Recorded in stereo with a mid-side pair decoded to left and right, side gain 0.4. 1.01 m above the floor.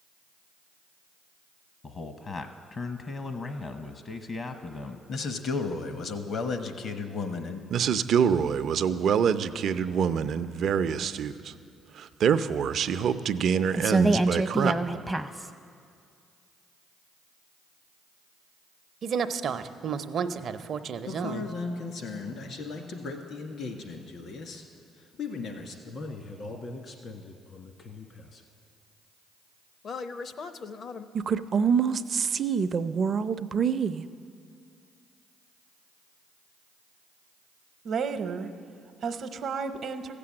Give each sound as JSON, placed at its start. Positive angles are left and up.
{"t": 1.8, "sound": "a man speaking", "azimuth_deg": 50, "distance_m": 0.9}
{"t": 5.1, "sound": "a man speaking", "azimuth_deg": 65, "distance_m": 1.0}
{"t": 7.7, "sound": "a man speaking", "azimuth_deg": -65, "distance_m": 0.5}
{"t": 13.7, "sound": "a woman speaking", "azimuth_deg": -5, "distance_m": 0.5}
{"t": 19.0, "sound": "a woman speaking", "azimuth_deg": -60, "distance_m": 0.7}
{"t": 21.1, "sound": "a man speaking", "azimuth_deg": 70, "distance_m": 1.9}
{"t": 25.9, "sound": "a man speaking", "azimuth_deg": 60, "distance_m": 1.3}
{"t": 29.8, "sound": "a woman speaking", "azimuth_deg": 60, "distance_m": 0.8}
{"t": 31.1, "sound": "a woman speaking", "azimuth_deg": -50, "distance_m": 0.5}
{"t": 37.9, "sound": "a woman speaking", "azimuth_deg": -65, "distance_m": 0.8}